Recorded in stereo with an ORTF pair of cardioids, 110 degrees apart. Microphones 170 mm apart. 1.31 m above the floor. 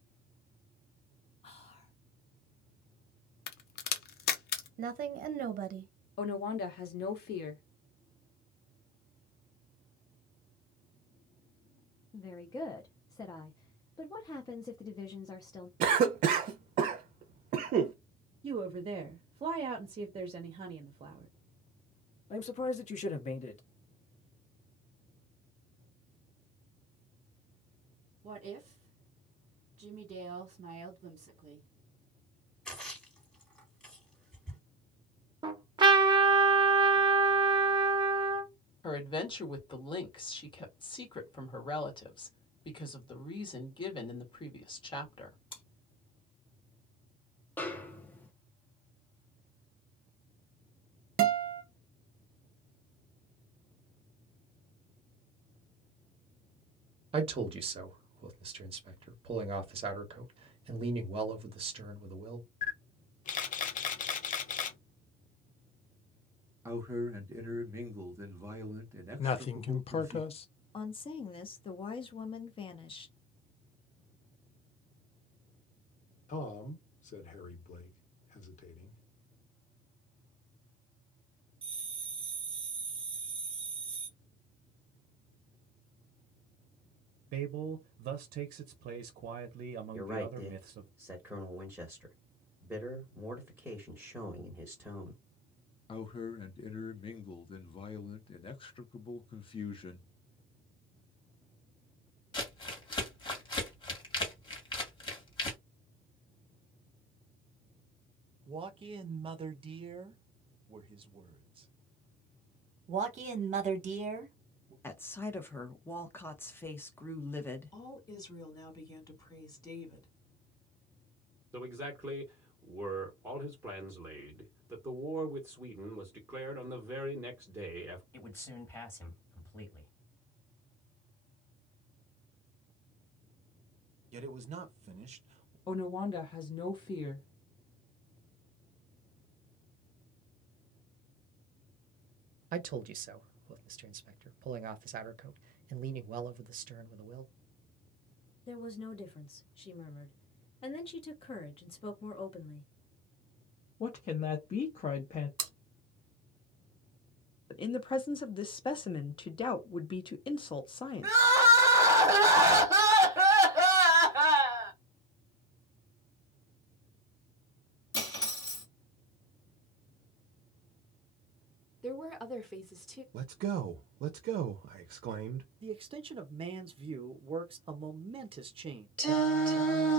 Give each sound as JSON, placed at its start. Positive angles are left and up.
{"t": 1.4, "sound": "whispering", "azimuth_deg": 35, "distance_m": 1.4}
{"t": 3.5, "sound": "a crack", "azimuth_deg": 70, "distance_m": 0.6}
{"t": 4.8, "sound": "a woman speaking", "azimuth_deg": -60, "distance_m": 0.8}
{"t": 6.2, "sound": "a woman speaking", "azimuth_deg": 70, "distance_m": 1.0}
{"t": 12.1, "sound": "a woman speaking", "azimuth_deg": 20, "distance_m": 0.6}
{"t": 15.8, "sound": "a cough", "azimuth_deg": -55, "distance_m": 0.6}
{"t": 18.4, "sound": "a woman speaking", "azimuth_deg": -35, "distance_m": 0.9}
{"t": 22.3, "sound": "a man speaking", "azimuth_deg": 45, "distance_m": 0.9}
{"t": 28.2, "sound": "a woman speaking", "azimuth_deg": -50, "distance_m": 1.1}
{"t": 32.6, "sound": "a splash", "azimuth_deg": 5, "distance_m": 1.7}
{"t": 35.4, "sound": "a trumpet", "azimuth_deg": -25, "distance_m": 1.0}
{"t": 38.8, "sound": "a woman speaking", "azimuth_deg": 30, "distance_m": 1.3}
{"t": 45.5, "sound": "chewing", "azimuth_deg": 30, "distance_m": 1.1}
{"t": 47.6, "sound": "a snare drum", "azimuth_deg": 10, "distance_m": 0.6}
{"t": 51.2, "sound": "a guitar", "azimuth_deg": -55, "distance_m": 0.7}
{"t": 57.1, "sound": "a man speaking", "azimuth_deg": -35, "distance_m": 1.0}
{"t": 62.6, "sound": "a camera shutter", "azimuth_deg": 50, "distance_m": 0.7}
{"t": 66.7, "sound": "a man speaking", "azimuth_deg": -15, "distance_m": 0.9}
{"t": 69.2, "sound": "a man speaking", "azimuth_deg": 35, "distance_m": 0.5}
{"t": 70.7, "sound": "a woman speaking", "azimuth_deg": 30, "distance_m": 0.7}
{"t": 76.3, "sound": "a man speaking", "azimuth_deg": 45, "distance_m": 1.2}
{"t": 81.6, "sound": "a bell", "azimuth_deg": -30, "distance_m": 0.9}
{"t": 87.3, "sound": "a man speaking", "azimuth_deg": -60, "distance_m": 0.7}
{"t": 89.9, "sound": "a man speaking", "azimuth_deg": -5, "distance_m": 1.3}
{"t": 95.9, "sound": "a man speaking", "azimuth_deg": 30, "distance_m": 0.8}
{"t": 102.3, "sound": "crumpling", "azimuth_deg": 25, "distance_m": 1.6}
{"t": 108.5, "sound": "a man speaking", "azimuth_deg": -30, "distance_m": 0.8}
{"t": 112.9, "sound": "a man speaking", "azimuth_deg": -45, "distance_m": 1.1}
{"t": 114.8, "sound": "a woman speaking", "azimuth_deg": 15, "distance_m": 0.9}
{"t": 117.7, "sound": "a woman speaking", "azimuth_deg": 20, "distance_m": 1.7}
{"t": 121.5, "sound": "a man speaking", "azimuth_deg": -15, "distance_m": 1.2}
{"t": 128.1, "sound": "a man speaking", "azimuth_deg": 15, "distance_m": 1.8}
{"t": 134.1, "sound": "a man speaking", "azimuth_deg": -40, "distance_m": 0.8}
{"t": 135.7, "sound": "a woman speaking", "azimuth_deg": 30, "distance_m": 0.9}
{"t": 142.5, "sound": "a man speaking", "azimuth_deg": -55, "distance_m": 0.7}
{"t": 148.5, "sound": "a woman speaking", "azimuth_deg": 35, "distance_m": 1.0}
{"t": 153.8, "sound": "a woman speaking", "azimuth_deg": 40, "distance_m": 0.8}
{"t": 155.4, "sound": "chewing", "azimuth_deg": -55, "distance_m": 1.1}
{"t": 157.5, "sound": "a woman speaking", "azimuth_deg": 30, "distance_m": 0.7}
{"t": 161.0, "sound": "crying", "azimuth_deg": -15, "distance_m": 1.3}
{"t": 167.9, "sound": "cutlery clinking", "azimuth_deg": 25, "distance_m": 1.6}
{"t": 171.8, "sound": "a woman speaking", "azimuth_deg": 0, "distance_m": 1.3}
{"t": 173.1, "sound": "a man speaking", "azimuth_deg": -60, "distance_m": 0.5}
{"t": 175.6, "sound": "a man speaking", "azimuth_deg": -35, "distance_m": 0.8}
{"t": 179.0, "sound": "singing", "azimuth_deg": 10, "distance_m": 1.6}